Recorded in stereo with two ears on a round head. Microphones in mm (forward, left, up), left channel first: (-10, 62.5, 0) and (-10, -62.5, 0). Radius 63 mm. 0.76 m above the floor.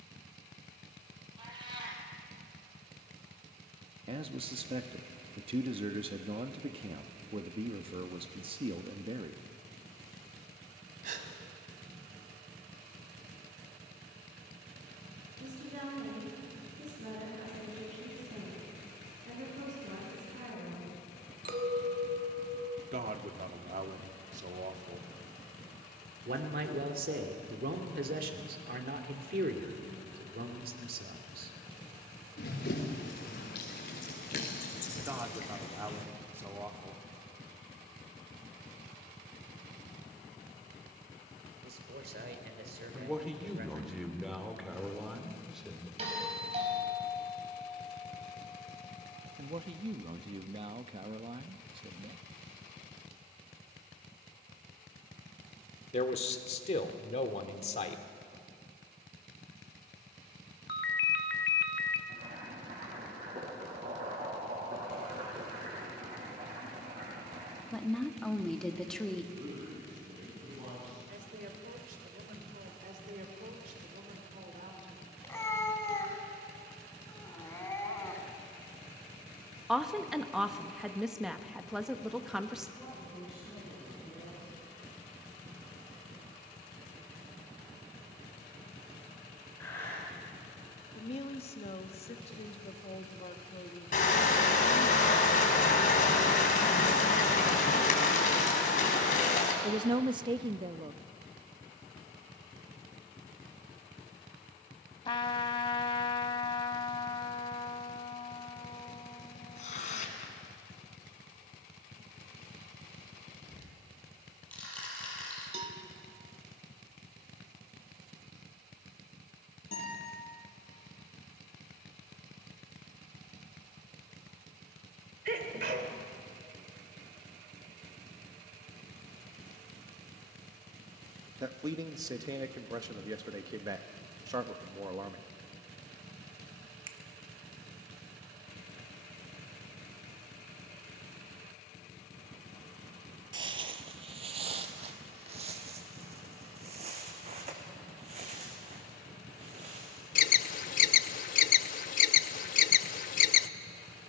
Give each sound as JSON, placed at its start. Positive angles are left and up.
{"t": 1.4, "sound": "a cat meowing", "side_deg": -35, "distance_m": 3.5}
{"t": 4.1, "sound": "a man speaking", "side_deg": -40, "distance_m": 0.9}
{"t": 11.0, "sound": "a gasp", "side_deg": -65, "distance_m": 2.0}
{"t": 15.4, "sound": "a woman speaking", "side_deg": -60, "distance_m": 8.0}
{"t": 21.4, "sound": "a clink", "side_deg": -65, "distance_m": 1.4}
{"t": 22.9, "sound": "a man speaking", "side_deg": -60, "distance_m": 1.4}
{"t": 26.2, "sound": "a man speaking", "side_deg": -70, "distance_m": 2.0}
{"t": 32.4, "sound": "running footsteps", "side_deg": 75, "distance_m": 5.0}
{"t": 35.0, "sound": "a man speaking", "side_deg": -20, "distance_m": 1.6}
{"t": 41.6, "sound": "a man speaking", "side_deg": -75, "distance_m": 2.5}
{"t": 42.9, "sound": "a man speaking", "side_deg": -5, "distance_m": 2.5}
{"t": 46.0, "sound": "a doorbell", "side_deg": -50, "distance_m": 5.5}
{"t": 49.4, "sound": "a man speaking", "side_deg": -40, "distance_m": 0.7}
{"t": 55.9, "sound": "a man speaking", "side_deg": 50, "distance_m": 1.7}
{"t": 60.7, "sound": "a ringtone", "side_deg": 80, "distance_m": 1.3}
{"t": 62.1, "sound": "boiling", "side_deg": -55, "distance_m": 9.0}
{"t": 67.7, "sound": "a woman speaking", "side_deg": 5, "distance_m": 1.3}
{"t": 69.4, "sound": "a man speaking", "side_deg": -35, "distance_m": 7.0}
{"t": 71.1, "sound": "a woman speaking", "side_deg": -70, "distance_m": 3.5}
{"t": 72.8, "sound": "a woman speaking", "side_deg": -55, "distance_m": 3.0}
{"t": 75.2, "sound": "a cat meowing", "side_deg": 20, "distance_m": 3.0}
{"t": 79.7, "sound": "a woman speaking", "side_deg": -5, "distance_m": 1.1}
{"t": 82.8, "sound": "a woman speaking", "side_deg": -5, "distance_m": 9.5}
{"t": 89.6, "sound": "breathing", "side_deg": 15, "distance_m": 6.5}
{"t": 91.0, "sound": "a woman speaking", "side_deg": 45, "distance_m": 1.4}
{"t": 93.9, "sound": "crushing", "side_deg": 65, "distance_m": 4.0}
{"t": 99.6, "sound": "a woman speaking", "side_deg": -35, "distance_m": 0.6}
{"t": 105.0, "sound": "a trumpet", "side_deg": 35, "distance_m": 0.7}
{"t": 109.5, "sound": "tearing paper", "side_deg": 60, "distance_m": 2.5}
{"t": 113.5, "sound": "ticking", "side_deg": 10, "distance_m": 8.5}
{"t": 115.5, "sound": "a cowbell", "side_deg": -35, "distance_m": 1.4}
{"t": 119.7, "sound": "a guitar", "side_deg": 60, "distance_m": 9.5}
{"t": 125.2, "sound": "a sneeze", "side_deg": -70, "distance_m": 2.5}
{"t": 131.4, "sound": "a man speaking", "side_deg": -25, "distance_m": 0.9}
{"t": 136.9, "sound": "a finger snap", "side_deg": -35, "distance_m": 0.9}
{"t": 143.3, "sound": "footsteps", "side_deg": -35, "distance_m": 0.9}
{"t": 150.2, "sound": "an alarm", "side_deg": 60, "distance_m": 0.5}